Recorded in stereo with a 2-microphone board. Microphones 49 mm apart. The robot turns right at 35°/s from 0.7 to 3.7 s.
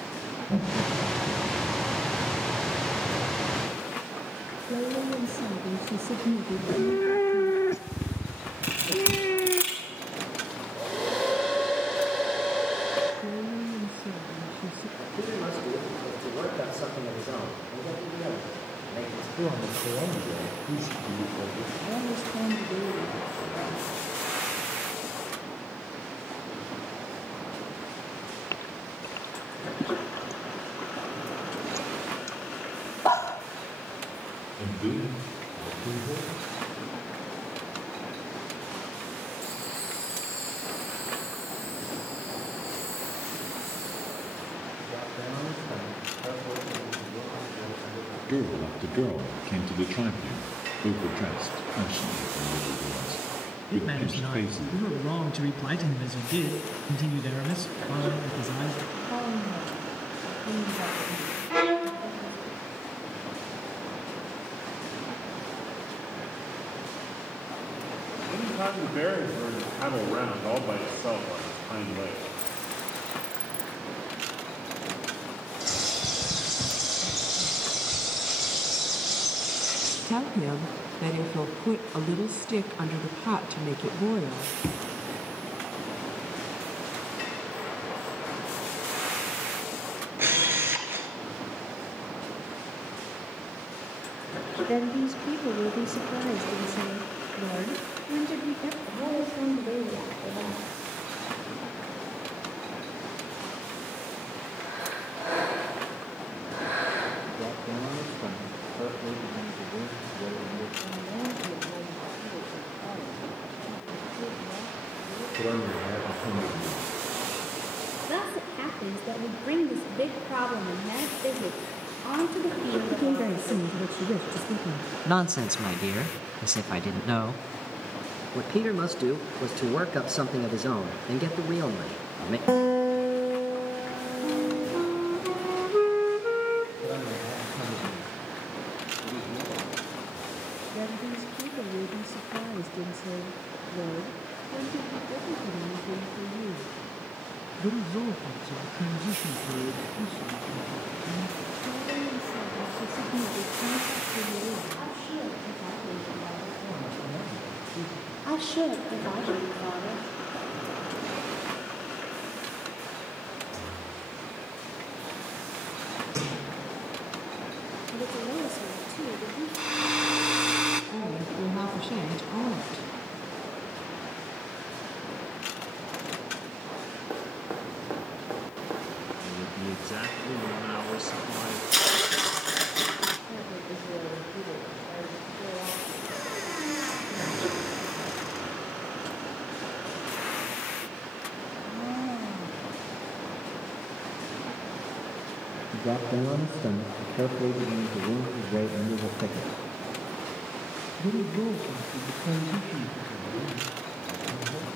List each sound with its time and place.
0.5 s laughter: 35° right (ahead or behind), 6 m; by 2.0 s 75° right (ahead or behind), 6 m
4.7 s a woman speaking: 55° right (ahead or behind), 2.5 m
6.5 s a cat meowing: 70° left (ahead or behind), 0.6 m
8.6 s a camera shutter: 40° right (ahead or behind), 4.5 m
10.5 s a hair dryer: 15° right (ahead or behind), 4.5 m
13.2 s a woman speaking: 30° right (ahead or behind), 1.7 m
15.0 s a man speaking: 35° right (ahead or behind), 9.5 m
19.4 s a man speaking: 75° right (ahead or behind), 6.5 m
21.7 s a woman speaking: 5° left (ahead or behind), 3.5 m
28.5 s a gasp: 70° left (ahead or behind), 0.6 m
34.6 s a man speaking: 25° right (ahead or behind), 5.5 m
39.4 s laughter: 80° right, 8.5 m
44.8 s a man speaking: 80° right, 8.5 m
48.3 s a man speaking: 20° right (ahead or behind), 2.5 m
53.7 s a man speaking: 15° left (ahead or behind), 2 m
58.9 s a woman speaking: 45° right (ahead or behind), 6 m
61.5 s a violin: 15° right (ahead or behind), 3.5 m
68.3 s a man speaking: 35° right (ahead or behind), 6.5 m
72.4 s keys jangling: 15° left (ahead or behind), 1.8 m
75.6 s a bird: 15° right (ahead or behind), 6 m
80.1 s a woman speaking: 25° right (ahead or behind), 1.5 m
84.6 s a thud: 30° left (ahead or behind), 1.5 m
90.2 s a camera shutter: 50° right (ahead or behind), 2 m
94.7 s a woman speaking: 15° right (ahead or behind), 3 m
98.9 s a woman speaking: 20° right (ahead or behind), 5 m
104.6 s breathing: 50° right (ahead or behind), 8.5 m
107.3 s a man speaking: 45° right (ahead or behind), 4.5 m
110.8 s a woman speaking: 5° right (ahead or behind), 4 m
115.4 s a man speaking: 5° right (ahead or behind), 6.5 m
118.1 s a woman speaking: 45° right (ahead or behind), 4 m
122.9 s a woman speaking: 50° right (ahead or behind), 2 m
125.0 s a man speaking: 20° right (ahead or behind), 1.0 m
128.3 s a man speaking: 15° right (ahead or behind), 1.3 m
132.5 s a guitar: 50° right (ahead or behind), 5 m
134.2 s a flute: 25° right (ahead or behind), 1.4 m
136.8 s a man speaking: 75° right (ahead or behind), 5 m
139.0 s a man speaking: 35° right (ahead or behind), 4.5 m
140.7 s a woman speaking: 60° right (ahead or behind), 2.5 m
147.6 s a man speaking: 10° right (ahead or behind), 1.2 m
151.7 s a woman speaking: 30° right (ahead or behind), 6 m
154.8 s a woman speaking: 40° right (ahead or behind), 10 m
156.6 s a man speaking: 60° right (ahead or behind), 5 m
158.2 s a woman speaking: centre (ahead or behind), 5 m
163.5 s a rattle: 80° right, 4 m
167.9 s a woman speaking: 15° left (ahead or behind), 2.5 m
169.6 s a hair dryer: 15° right (ahead or behind), 1.7 m
170.9 s a woman speaking: 5° right (ahead or behind), 4 m
177.1 s dripping: 85° right, 6.5 m
179.2 s a man speaking: 15° right (ahead or behind), 1.5 m
181.7 s tearing paper: centre (ahead or behind), 0.9 m
183.3 s a woman speaking: 20° left (ahead or behind), 6.5 m
186.0 s a squeak: 5° right (ahead or behind), 5.5 m
191.4 s a blender: 75° right (ahead or behind), 1.7 m
195.7 s a man speaking: 55° right (ahead or behind), 3 m
201.0 s a man speaking: 40° right (ahead or behind), 4 m
203.1 s a man speaking: 65° right (ahead or behind), 5 m